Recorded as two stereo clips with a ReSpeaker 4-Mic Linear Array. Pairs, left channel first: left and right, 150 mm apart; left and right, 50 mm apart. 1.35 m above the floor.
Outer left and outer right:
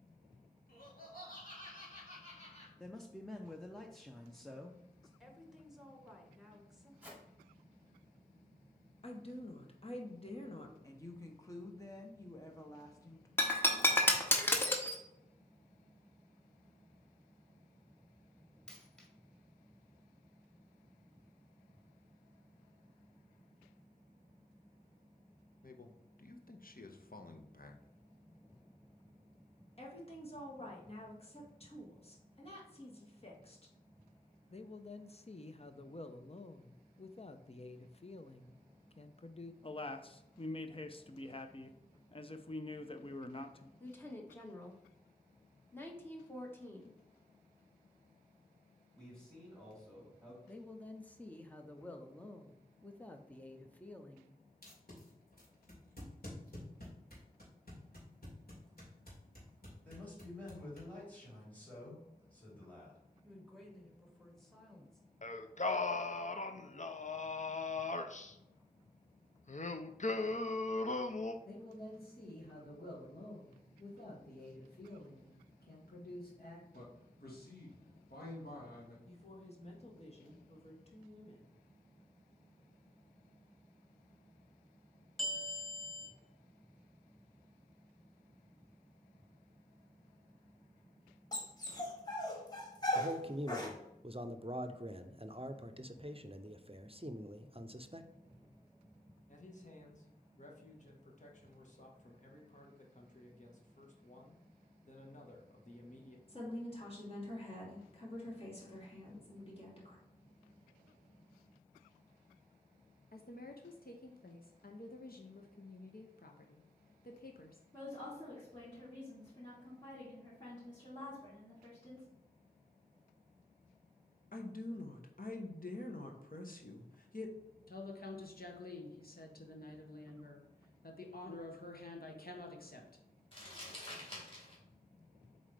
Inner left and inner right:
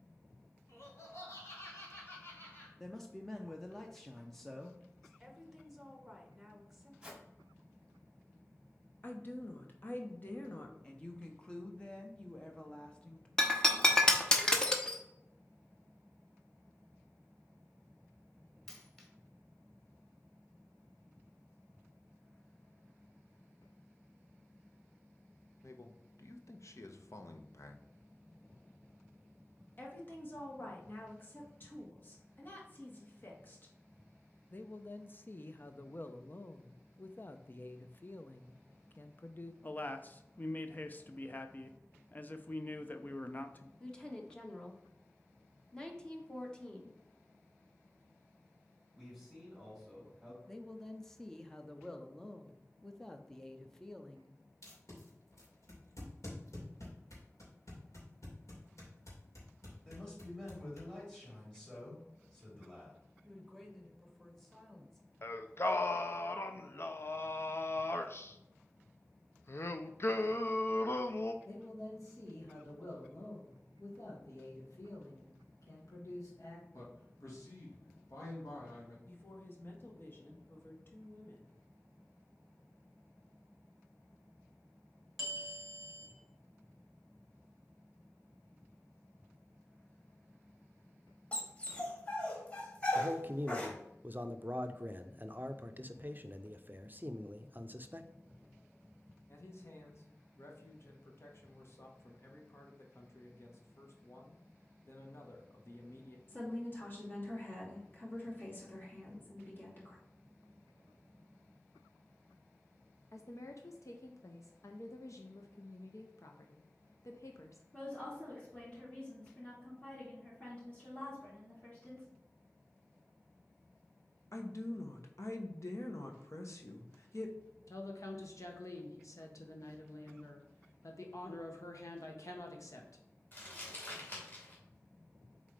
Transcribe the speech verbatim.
There must be men where the lights shine, so... Everything's all right now, except... I do not. I dare not. And you conclude, then, you everlasting... Mabel, do you think she is falling back? Everything's all right now except tools, and that's easy fixed. They will then see how the will alone, without the aid of feeling, can produce... Alas, we made haste to be happy, as if we knew that we were not to... Lieutenant General, nineteen fourteen. We have seen also how... They will then see how the will alone, without the aid of feeling, There must be men where the lights shine, so, said the lad. You would greatly have preferred silence. Oh, God, on Lars! Oh, God, They will then see how the will alone, without the aid of feeling, can produce act. But proceed, by and by, I may... Before his mental vision over two women. The whole community was on the broad grin, and our participation in the affair seemingly unsuspected. At his hands, refuge and protection were sought from every part of the country against first one, then another of the immediate... Suddenly Natasha bent her head, covered her face with her hands, and began to cry. As the marriage was taking place under the regime of community property, the papers... Rose also explained her reasons for not confiding in her friend Mister Lasburn in the first instance. I do not, I dare not press you, yet... Tell the Countess Jacqueline, he said to the Knight of Leonberg, that the honor of her hand I cannot accept.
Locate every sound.
0.7 s laughter: 70° left (ahead or behind), 2.5 m; by 2.7 s 40° left (ahead or behind), 2 m
2.8 s a man speaking: centre (ahead or behind), 0.5 m
5.2 s a woman speaking: 5° right (ahead or behind), 1.5 m
7.0 s a whoosh: 15° right (ahead or behind), 1.9 m
9.0 s a woman speaking: 40° left (ahead or behind), 1.1 m
10.8 s a woman speaking: 20° left (ahead or behind), 0.8 m
13.4 s breaking glass: 15° left (ahead or behind), 0.8 m
18.7 s a dropped coin: 5° left (ahead or behind), 1.5 m
25.6 s a man speaking: 65° left (ahead or behind), 0.8 m
29.8 s a woman speaking: 40° left (ahead or behind), 1.6 m
34.5 s a man speaking: 40° left (ahead or behind), 0.5 m
39.6 s a man speaking: 35° left (ahead or behind), 0.6 m
43.8 s a woman speaking: 15° left (ahead or behind), 1.1 m
49.0 s a man speaking: 5° left (ahead or behind), 3 m
50.5 s a man speaking: 10° left (ahead or behind), 0.6 m
54.6 s tape being pulled: 75° left (ahead or behind), 2.5 m
59.9 s a man speaking: 10° left (ahead or behind), 3.5 m
63.2 s a woman speaking: 5° left (ahead or behind), 1.9 m
65.2 s singing: 50° left (ahead or behind), 0.5 m
71.4 s a man speaking: 80° left, 2 m
76.7 s a man speaking: 90° left, 1.8 m
79.1 s a woman speaking: 40° left (ahead or behind), 1.6 m
85.2 s a bell: centre (ahead or behind), 2.5 m
91.3 s a dog barking: 25° left (ahead or behind), 1.4 m
93.0 s a man speaking: 35° right (ahead or behind), 0.5 m
99.3 s a man speaking: 50° left (ahead or behind), 1.4 m
106.3 s a woman speaking: 40° left (ahead or behind), 3 m
113.1 s a woman speaking: 70° left (ahead or behind), 0.7 m
117.7 s a woman speaking: 30° left (ahead or behind), 3 m
124.3 s a woman speaking: 65° left (ahead or behind), 1.0 m
127.7 s a woman speaking: 75° left (ahead or behind), 1.2 m
133.3 s crumpling: 35° left (ahead or behind), 2.5 m